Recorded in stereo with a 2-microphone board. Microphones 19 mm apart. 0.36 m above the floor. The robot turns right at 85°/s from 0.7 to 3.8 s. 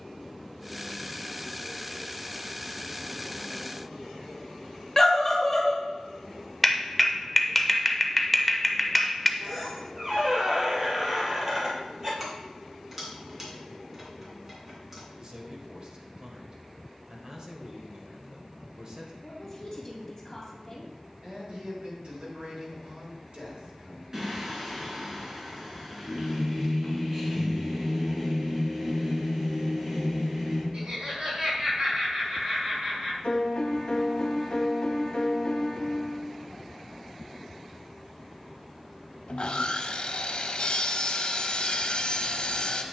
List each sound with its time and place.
5.0 s a scream: 20° left (ahead or behind), 1.2 m
6.6 s a clap: 5° left (ahead or behind), 0.6 m
9.4 s a squeak: 20° right (ahead or behind), 2.5 m
12.2 s keys jangling: 15° right (ahead or behind), 3 m
15.2 s a man speaking: 40° right (ahead or behind), 1.3 m
19.2 s a woman speaking: 15° left (ahead or behind), 3 m
21.2 s a man speaking: 65° right (ahead or behind), 4 m
24.1 s singing: 20° right (ahead or behind), 1.8 m
30.7 s laughter: 60° right (ahead or behind), 3.5 m
33.2 s a piano: 65° left (ahead or behind), 1.5 m
39.3 s sawing: 55° left (ahead or behind), 0.6 m